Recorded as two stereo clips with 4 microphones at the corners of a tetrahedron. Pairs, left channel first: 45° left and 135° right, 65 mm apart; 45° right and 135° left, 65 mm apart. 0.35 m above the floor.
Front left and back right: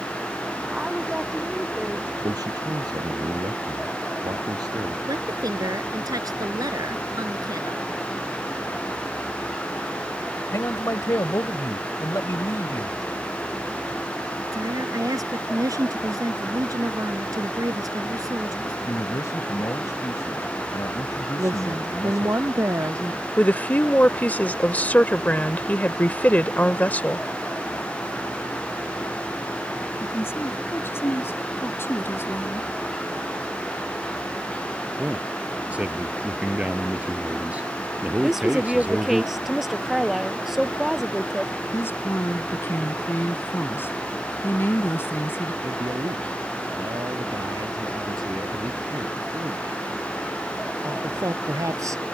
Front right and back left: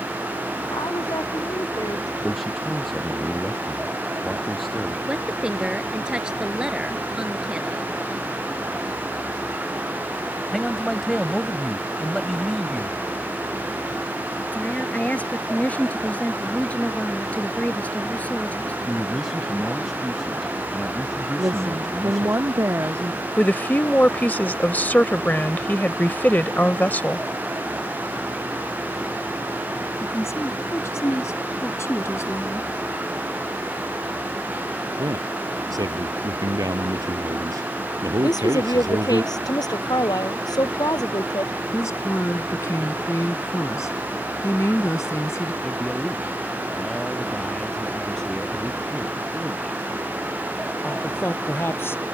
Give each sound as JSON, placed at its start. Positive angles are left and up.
{"t": 0.7, "sound": "a woman speaking", "azimuth_deg": -55}
{"t": 2.2, "sound": "a man speaking", "azimuth_deg": -135}
{"t": 5.1, "sound": "a woman speaking", "azimuth_deg": -150}
{"t": 10.5, "sound": "a man speaking", "azimuth_deg": 45}
{"t": 14.5, "sound": "a woman speaking", "azimuth_deg": -110}
{"t": 18.9, "sound": "a man speaking", "azimuth_deg": 50}
{"t": 21.4, "sound": "a woman speaking", "azimuth_deg": -175}
{"t": 23.4, "sound": "a woman speaking", "azimuth_deg": 0}
{"t": 30.0, "sound": "a woman speaking", "azimuth_deg": -5}
{"t": 35.0, "sound": "a man speaking", "azimuth_deg": 155}
{"t": 38.2, "sound": "a woman speaking", "azimuth_deg": -50}
{"t": 41.7, "sound": "a woman speaking", "azimuth_deg": -5}
{"t": 45.6, "sound": "a man speaking", "azimuth_deg": -125}
{"t": 50.8, "sound": "a man speaking", "azimuth_deg": -100}